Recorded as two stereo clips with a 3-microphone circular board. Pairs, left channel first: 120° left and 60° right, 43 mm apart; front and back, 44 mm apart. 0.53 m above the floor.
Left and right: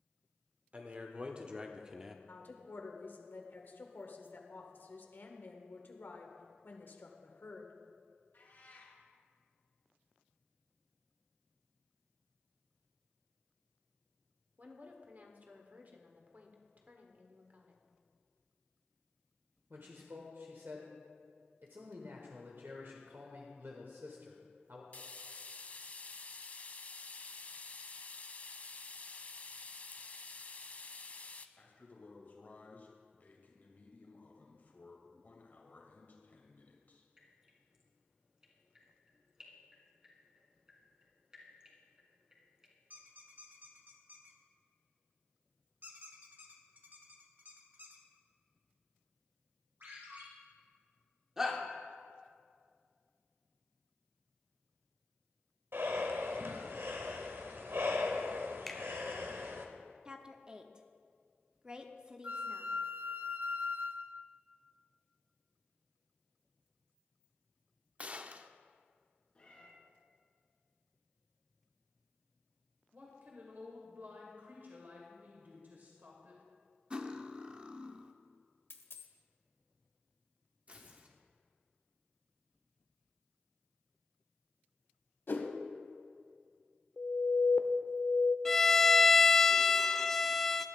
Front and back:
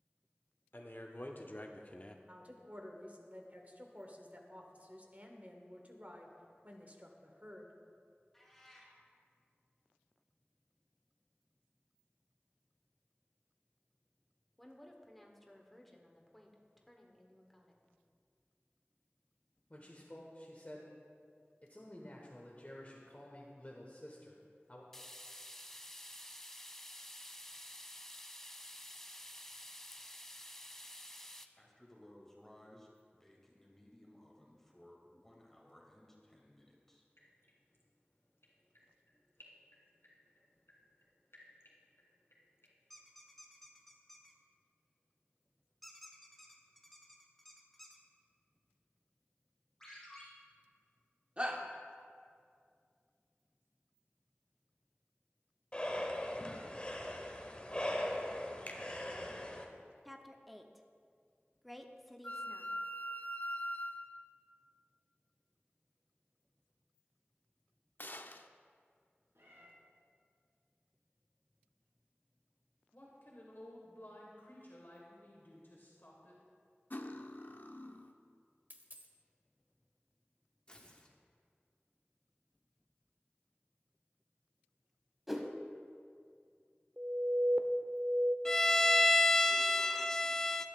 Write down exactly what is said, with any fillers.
And they are going to drag the canal. Mounted orderlies led extra horses that officers and men were to ride when they struck the herd. One would have pronounced her a virgin on the point of turning into a god. When she spoke, she said, "It's only natural that Jerry should call me little sister. I'll After the loaves rise, bake in a medium oven for one hour and ten minutes. Ah! Chapter eight. Great City Snob. What can an old blind creature like me do to stop it?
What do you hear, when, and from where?
0.7 s a man speaking: 10° right, 1.2 m; by 2.1 s 10° left, 0.7 m
2.2 s a woman speaking: 135° left, 1.6 m
8.3 s a cat meowing: 80° left, 3.5 m
14.6 s a woman speaking: 90° right, 1.5 m
19.7 s a man speaking: 50° right, 1.3 m
24.9 s frying: 75° left, 0.5 m
31.6 s a man speaking: 80° left, 2.5 m
37.2 s dripping: 15° left, 2.5 m
42.9 s a squeak: 85° right, 1.2 m
49.8 s a ringtone: 80° right, 4.5 m
51.4 s a shout: 130° right, 1.0 m
55.7 s breathing: 65° right, 1.2 m
58.7 s a finger snap: 40° left, 1.2 m
60.0 s a woman speaking: 90° right, 0.8 m
62.2 s a flute: 35° right, 0.6 m
68.0 s a gunshot: 10° right, 0.5 m
69.3 s a cat meowing: 175° right, 3.5 m
72.9 s a woman speaking: 25° right, 2 m
76.9 s cutlery clinking: 5° right, 0.7 m
78.7 s a dropped coin: 135° left, 0.9 m
80.7 s tearing paper: 50° right, 1.2 m
85.3 s a whoosh: 90° left, 1.2 m
87.0 s an alarm: 150° left, 0.7 m
88.5 s a violin: 55° left, 0.6 m